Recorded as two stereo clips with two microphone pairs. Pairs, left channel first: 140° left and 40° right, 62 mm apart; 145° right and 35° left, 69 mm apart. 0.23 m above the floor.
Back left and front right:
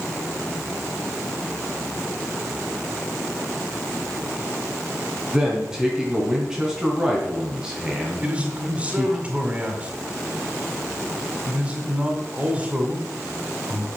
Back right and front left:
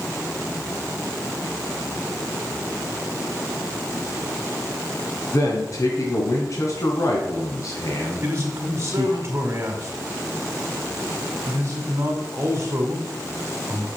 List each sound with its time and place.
5.3 s a man speaking: 115° right, 2.5 m
8.2 s a man speaking: 15° left, 1.6 m